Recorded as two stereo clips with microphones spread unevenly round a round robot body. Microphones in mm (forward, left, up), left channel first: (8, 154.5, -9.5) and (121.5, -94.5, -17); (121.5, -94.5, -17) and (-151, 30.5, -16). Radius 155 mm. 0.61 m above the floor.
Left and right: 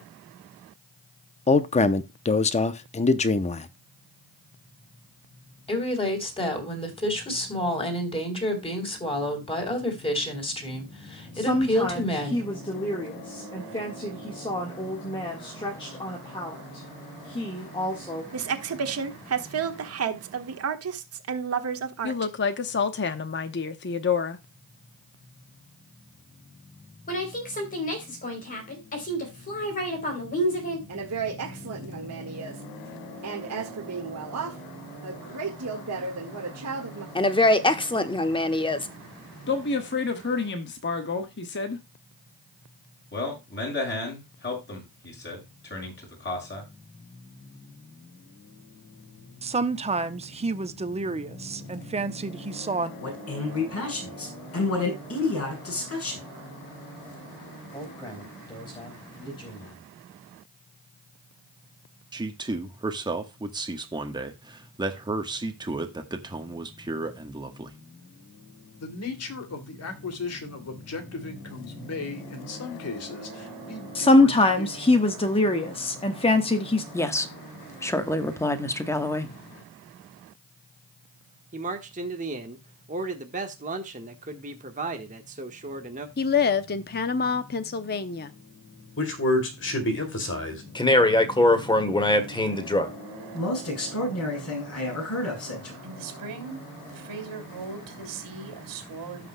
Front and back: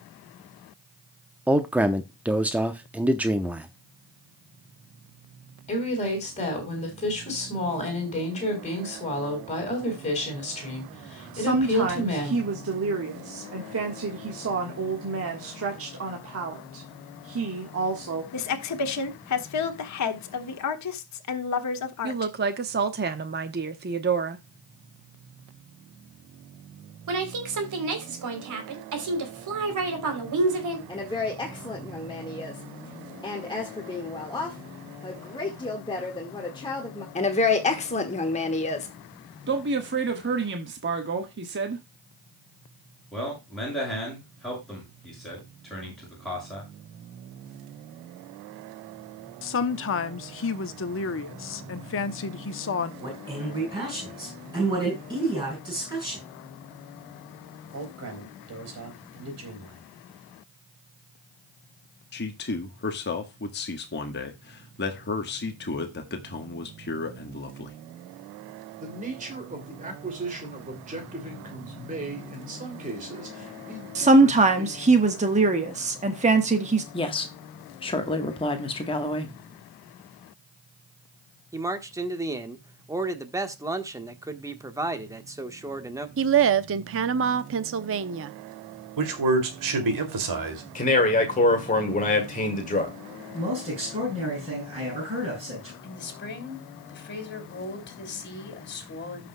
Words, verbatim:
Old Gremmet dozed off into dreamland. It relates that when the fish was small and in danger of being swallowed by other fish in a stream, it appealed to men. Sometimes he was delirious and fancied he saw an old man stretched on a pallet. He also... This exhibition has filled the heads of the artists and lovers of art. You look like a sultana, my dear Theodora. When I think something nice is going to happen, I seem to fly right up on the wings of him. And a very excellent young man he is. And as for being well off, a great deal better than what a child of mine... And a very excellent young man he is. Don't be afraid of hurting him, Spargo, he said. Well, lend a hand, help them, he said, turning to the Cossack. Sometimes he was delirious and fancied he saw... What angry passions, and what an idiotic discussion. Old Gremmet dozed off into dreamland. She, too, herself, would cease one day. Let her see to it that the tone was pure and lovely. The nature of the acquisition of objective incomes may, in some cases, be... Sometimes he was delirious and fancied he... Yes, shortly replied Mister Galloway. He marched into the inn, ordered the best luncheon that could be provided at so short a notice. He lived in Panama, Pennsylvania. Which words should be emphasized? Canary, I chloroformed when I obtained the drug. The most extraordinary thing I ever heard of, said John. In the spring, the Fraser rolled to the sea a swollen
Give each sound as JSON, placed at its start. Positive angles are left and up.
{"t": 1.5, "sound": "a man speaking", "azimuth_deg": 75, "distance_m": 0.7}
{"t": 5.7, "sound": "a woman speaking", "azimuth_deg": 45, "distance_m": 3.5}
{"t": 11.3, "sound": "a woman speaking", "azimuth_deg": -170, "distance_m": 1.4}
{"t": 18.3, "sound": "a woman speaking", "azimuth_deg": -45, "distance_m": 1.5}
{"t": 22.0, "sound": "a woman speaking", "azimuth_deg": 125, "distance_m": 0.9}
{"t": 27.1, "sound": "a woman speaking", "azimuth_deg": 180, "distance_m": 3.0}
{"t": 30.9, "sound": "a woman speaking", "azimuth_deg": -100, "distance_m": 1.5}
{"t": 37.1, "sound": "a woman speaking", "azimuth_deg": 45, "distance_m": 1.2}
{"t": 39.5, "sound": "a man speaking", "azimuth_deg": 130, "distance_m": 1.2}
{"t": 43.1, "sound": "a man speaking", "azimuth_deg": 65, "distance_m": 6.5}
{"t": 49.4, "sound": "a woman speaking", "azimuth_deg": -10, "distance_m": 0.8}
{"t": 53.0, "sound": "a man speaking", "azimuth_deg": 80, "distance_m": 8.0}
{"t": 57.7, "sound": "a man speaking", "azimuth_deg": -170, "distance_m": 4.0}
{"t": 62.1, "sound": "a man speaking", "azimuth_deg": -5, "distance_m": 1.1}
{"t": 68.8, "sound": "a man speaking", "azimuth_deg": 90, "distance_m": 2.5}
{"t": 74.0, "sound": "a woman speaking", "azimuth_deg": 150, "distance_m": 1.0}
{"t": 76.9, "sound": "a woman speaking", "azimuth_deg": 40, "distance_m": 1.1}
{"t": 81.5, "sound": "a man speaking", "azimuth_deg": -125, "distance_m": 1.2}
{"t": 86.2, "sound": "a woman speaking", "azimuth_deg": 155, "distance_m": 0.6}
{"t": 89.0, "sound": "a man speaking", "azimuth_deg": 170, "distance_m": 2.5}
{"t": 90.8, "sound": "a man speaking", "azimuth_deg": 40, "distance_m": 1.8}
{"t": 93.3, "sound": "a man speaking", "azimuth_deg": 85, "distance_m": 8.0}
{"t": 95.8, "sound": "a woman speaking", "azimuth_deg": -80, "distance_m": 3.0}